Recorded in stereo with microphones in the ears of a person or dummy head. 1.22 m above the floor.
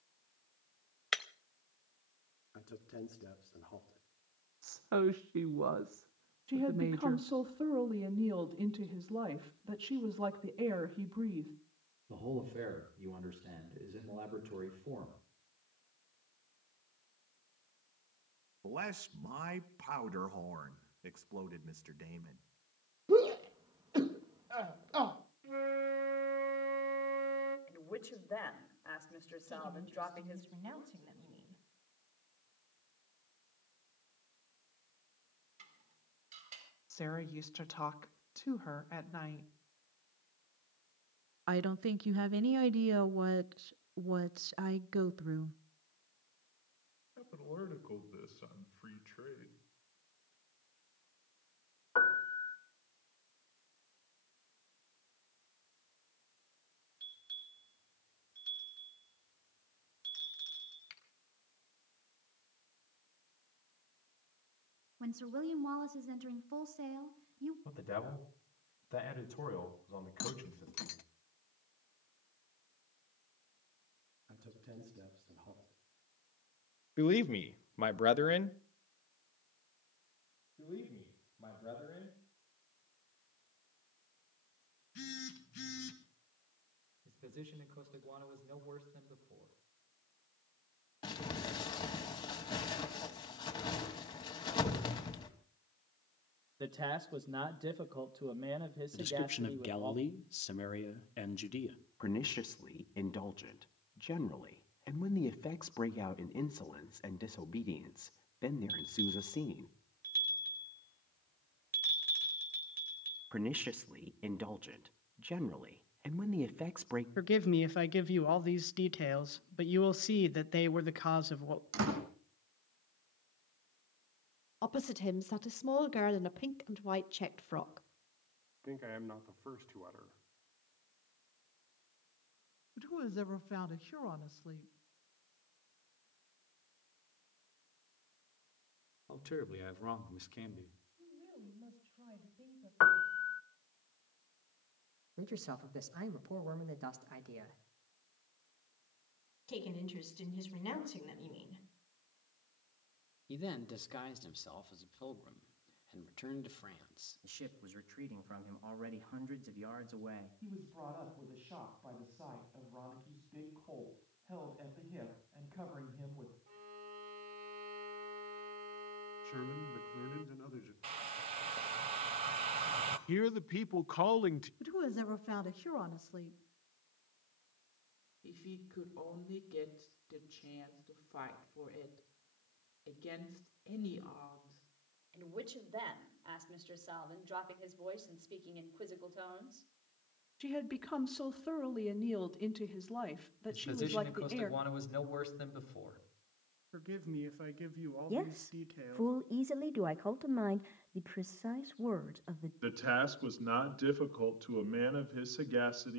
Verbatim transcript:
I took ten steps and halted. So she was. She had become so thoroughly annealed into his life that she was like the air he breathed. The whole affair, you understand, is in laboratory form. Bless my powder horn, exploded Mister Damon. uh, oh. Which of them? Asked Mister Salvin, dropping his... renouncing them, you mean? Sarah used to talk to her at night. I don't think you have any idea what what I go through. I have an article this on free trade. When Sir William Wallace is entering full sail, you... What the devil? That editorial was on the coaching system. I took ten steps and halted. Believe me, my brethren. Believe me, my brethren. His position in Costaguana was no worse than before. The task was not difficult to a man of his sagacity. A description of Galilee, Samaria, and Judea. Perniciously indulgent, generally, and when the effects break out in insolence and disobedience, then there ensues a scene. Perniciously indulgent, generally, and when the effects break... Forgive me if I give you all these details, but you will see that they were the cause of what... Opposite him sat a small girl in a pink and white checked frock. I think I am not the first to utter. But who has ever found a Huron asleep? How terribly I have wronged Miss Canby. You really must try to think of... Rid yourself of this I am a poor worm in the dust idea. Take an interest in his renouncing them, you mean? He then disguised himself as a pilgrim and returned to France. The ship was retreating from him already hundreds of yards away. He was brought up with a shock by the sight of Roniki's big colt held at the hip and covering him with Sherman, McClernand, and others. Hear the people calling to... But who has ever found a Huron asleep? If he could only get the chance to fight for it. Against any odds. And which of them? Asked Mister Salvin, dropping his voice and speaking in quizzical tones. She had become so thoroughly annealed into his life that his she was like the air. His position in Costaguana was no worse than before. Forgive me if I give you all yes, these details. Full easily do I call to mind the precise words of the... The task was not difficult to a man of his sagacity.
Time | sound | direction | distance
1.1 | breaking glass | 5° left (ahead or behind) | 0.6 m
2.5 | a man speaking | 75° left (ahead or behind) | 1.6 m
4.6 | a woman speaking | 80° right | 0.6 m
6.5 | a woman speaking | 20° right (ahead or behind) | 1.7 m
12.1 | a man speaking | 40° right (ahead or behind) | 3 m
18.6 | a man speaking | 45° right (ahead or behind) | 1.0 m
23.1 | a shout | 10° right (ahead or behind) | 1.2 m
25.4 | a flute | 50° right (ahead or behind) | 1.2 m
27.7 | a woman speaking | 10° left (ahead or behind) | 3 m
29.5 | a woman speaking | 20° right (ahead or behind) | 6 m
35.6 | dishes clattering | 40° right (ahead or behind) | 4.5 m
36.9 | a woman speaking | 15° left (ahead or behind) | 1.4 m
41.5 | a woman speaking | 75° right (ahead or behind) | 0.5 m
47.2 | a man speaking | 65° left (ahead or behind) | 4.5 m
52.0 | a piano | 25° left (ahead or behind) | 2.5 m
57.0 | a bell | 60° right (ahead or behind) | 7.5 m
60.9 | a finger snap | 60° left (ahead or behind) | 4.5 m
65.0 | a woman speaking | 65° right (ahead or behind) | 1.9 m
67.7 | a man speaking | 50° left (ahead or behind) | 4 m
70.2 | a rattle | 80° left | 0.6 m
74.3 | a man speaking | 50° right (ahead or behind) | 7 m
77.0 | a man speaking | 30° left (ahead or behind) | 0.8 m
80.6 | a man speaking | 20° left (ahead or behind) | 6.5 m
85.0 | a phone buzzing | 55° left (ahead or behind) | 2.5 m
87.0 | a man speaking | 40° right (ahead or behind) | 4.5 m
91.0 | crumpling | 25° left (ahead or behind) | 2.5 m
96.6 | a man speaking | 10° right (ahead or behind) | 0.9 m
98.9 | a man speaking | 30° left (ahead or behind) | 1.1 m
102.0 | a woman speaking | 15° left (ahead or behind) | 1.1 m
108.7 | a bell | 40° right (ahead or behind) | 3.5 m
113.3 | a woman speaking | 5° right (ahead or behind) | 0.8 m
117.2 | a man speaking | 60° left (ahead or behind) | 0.8 m
121.7 | a door slam | 75° right (ahead or behind) | 7.5 m
124.6 | a woman speaking | 35° left (ahead or behind) | 0.8 m
128.6 | a man speaking | 10° right (ahead or behind) | 1.7 m
132.8 | a woman speaking | 70° left (ahead or behind) | 1.0 m
139.1 | a man speaking | 65° left (ahead or behind) | 1.9 m
141.0 | a woman speaking | 25° right (ahead or behind) | 6 m
142.8 | a piano | 60° left (ahead or behind) | 0.6 m
145.2 | a man speaking | 65° right (ahead or behind) | 1.2 m
149.5 | a woman speaking | 30° left (ahead or behind) | 5.5 m
153.3 | a man speaking | 20° left (ahead or behind) | 1.2 m
157.2 | a man speaking | 65° right (ahead or behind) | 1.6 m
160.4 | a man speaking | 10° right (ahead or behind) | 7 m
166.5 | a violin | 40° right (ahead or behind) | 1.1 m
169.2 | a man speaking | 75° left (ahead or behind) | 2.5 m
170.8 | a hair dryer | 30° right (ahead or behind) | 1.1 m
173.1 | a man speaking | 60° left (ahead or behind) | 0.5 m
174.6 | a woman speaking | 75° left (ahead or behind) | 1.4 m
178.2 | a woman speaking | 75° left (ahead or behind) | 2 m
185.1 | a woman speaking | 25° right (ahead or behind) | 3 m
190.4 | a woman speaking | centre (ahead or behind) | 1.6 m
193.5 | a man speaking | 65° left (ahead or behind) | 3.5 m
196.7 | a man speaking | 60° right (ahead or behind) | 1.0 m
198.1 | a woman speaking | 5° right (ahead or behind) | 0.9 m
202.6 | a man speaking | 80° right | 1.6 m